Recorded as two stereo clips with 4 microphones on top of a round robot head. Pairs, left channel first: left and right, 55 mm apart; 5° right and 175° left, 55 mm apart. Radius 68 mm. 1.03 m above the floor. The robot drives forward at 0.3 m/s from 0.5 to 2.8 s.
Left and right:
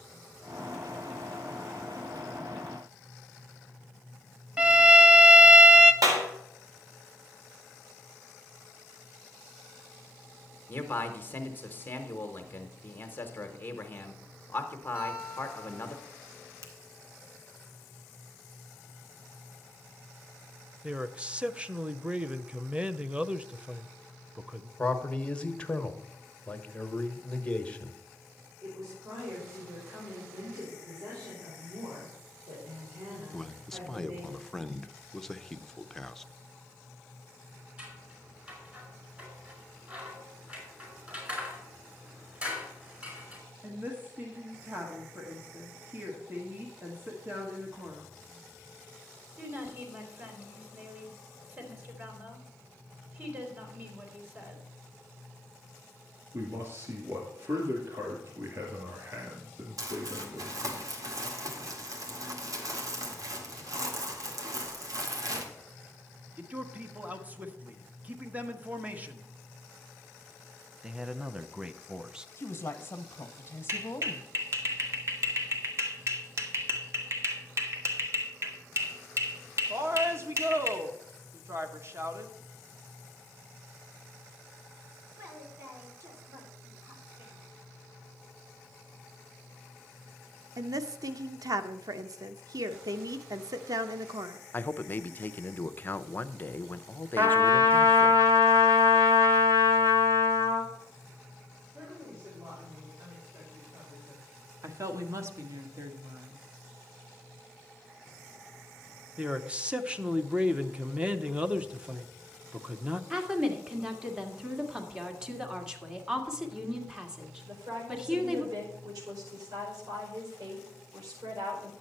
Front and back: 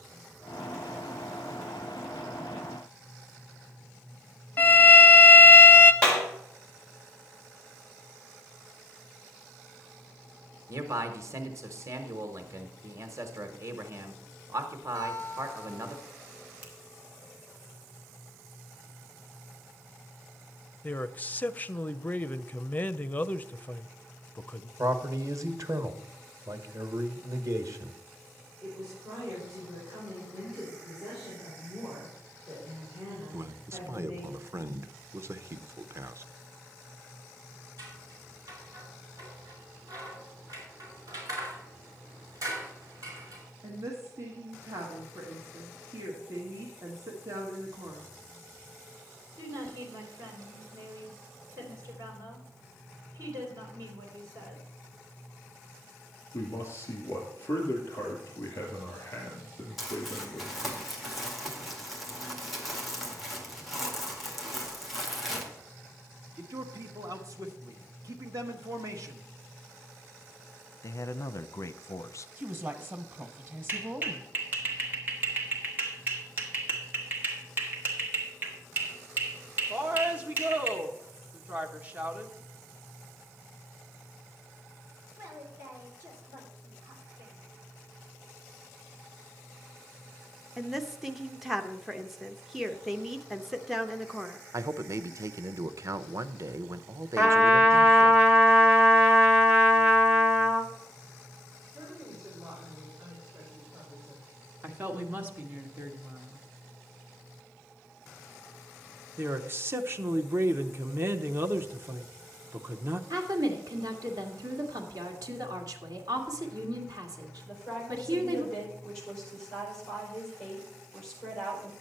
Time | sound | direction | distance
4.6 | a violin | 30° right | 0.8 m
6.0 | a clap | 85° right | 1.9 m
10.7 | a man speaking | 145° left | 1.1 m
14.9 | a guitar | 155° right | 5 m
16.6 | a finger snap | 125° right | 2 m
20.8 | a man speaking | 40° right | 0.5 m
24.8 | a man speaking | 160° left | 1.4 m
28.6 | a woman speaking | 115° right | 5 m
33.3 | a man speaking | 170° left | 0.7 m
37.8 | scissors | 155° right | 4.5 m
43.6 | a woman speaking | 145° right | 1.7 m
49.4 | a woman speaking | 150° right | 3.5 m
56.3 | a man speaking | 50° right | 2.5 m
59.8 | crumpling | 100° right | 2 m
66.4 | a man speaking | 155° right | 1.3 m
70.8 | a man speaking | 15° right | 0.5 m
72.4 | a woman speaking | 135° left | 1.3 m
73.7 | a clap | 125° right | 1.6 m
79.7 | a woman speaking | 125° right | 1.4 m
85.2 | a woman speaking | 130° right | 4 m
90.6 | a woman speaking | 100° right | 0.7 m
94.5 | a man speaking | 145° left | 0.5 m
97.2 | a trumpet | 115° right | 1.3 m
101.7 | a woman speaking | 140° right | 4.5 m
104.6 | a woman speaking | 125° right | 1.3 m
109.2 | a man speaking | 155° right | 0.9 m
113.1 | a woman speaking | 165° right | 1.8 m
117.5 | a woman speaking | 85° right | 5 m